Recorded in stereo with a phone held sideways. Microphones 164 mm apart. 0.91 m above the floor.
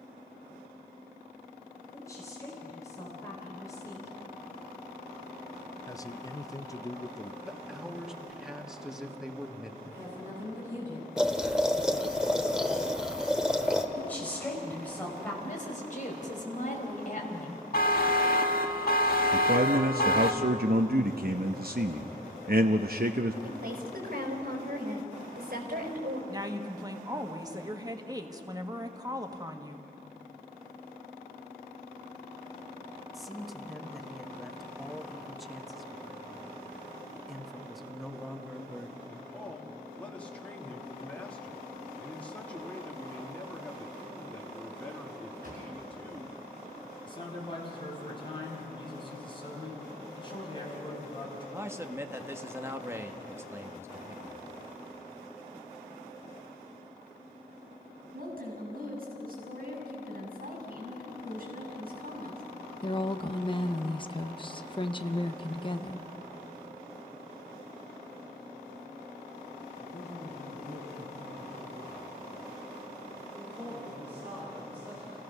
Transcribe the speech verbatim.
She straightened herself back in her seat. Has it anything to do with them? The hours passed as if they were midnight. Has nothing but you did. She straightened herself back. Missus Jukes is mightily at me. In five minutes, the house surgeon on duty came in to see me, and with a shake of his... placed the crown upon her head, the scepter and oil. Now you complain always that your head aches whenever I call upon you. It seemed to him that he had left all even chances for her. The infant was no longer a burden. Oh, let us train him for the master, and in such a way that we may never have the feeling that we're better if he too. Sounder wipes her for a time, measles is suddenly, shortly afterward, I submit that this is an outrage, exclaimed Mister Milton alludes to the story of Cupid and Psyche in the conclusion of his comments. They're all gone mad on these coasts, French and American together.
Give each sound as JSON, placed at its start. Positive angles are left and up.
{"t": 1.9, "sound": "a woman speaking", "side_deg": 20, "distance_m": 4.0}
{"t": 5.9, "sound": "a man speaking", "side_deg": 20, "distance_m": 0.5}
{"t": 7.4, "sound": "a man speaking", "side_deg": -5, "distance_m": 1.7}
{"t": 9.8, "sound": "a woman speaking", "side_deg": -15, "distance_m": 9.5}
{"t": 11.2, "sound": "boiling", "side_deg": -5, "distance_m": 1.3}
{"t": 13.9, "sound": "a woman speaking", "side_deg": 10, "distance_m": 5.5}
{"t": 15.4, "sound": "a woman speaking", "side_deg": 45, "distance_m": 4.0}
{"t": 17.7, "sound": "a buzzer", "side_deg": 60, "distance_m": 1.4}
{"t": 19.3, "sound": "a man speaking", "side_deg": -65, "distance_m": 0.8}
{"t": 23.4, "sound": "a woman speaking", "side_deg": -55, "distance_m": 5.0}
{"t": 26.3, "sound": "a woman speaking", "side_deg": -20, "distance_m": 1.5}
{"t": 33.1, "sound": "a man speaking", "side_deg": 0, "distance_m": 1.5}
{"t": 39.1, "sound": "a man speaking", "side_deg": 10, "distance_m": 1.5}
{"t": 45.4, "sound": "a drawer", "side_deg": -55, "distance_m": 5.0}
{"t": 47.1, "sound": "a man speaking", "side_deg": 30, "distance_m": 5.0}
{"t": 51.5, "sound": "a man speaking", "side_deg": -15, "distance_m": 1.2}
{"t": 58.1, "sound": "a woman speaking", "side_deg": -60, "distance_m": 6.0}
{"t": 62.8, "sound": "a woman speaking", "side_deg": 30, "distance_m": 0.8}
{"t": 69.8, "sound": "a man speaking", "side_deg": 45, "distance_m": 5.5}
{"t": 73.3, "sound": "a man speaking", "side_deg": -10, "distance_m": 4.0}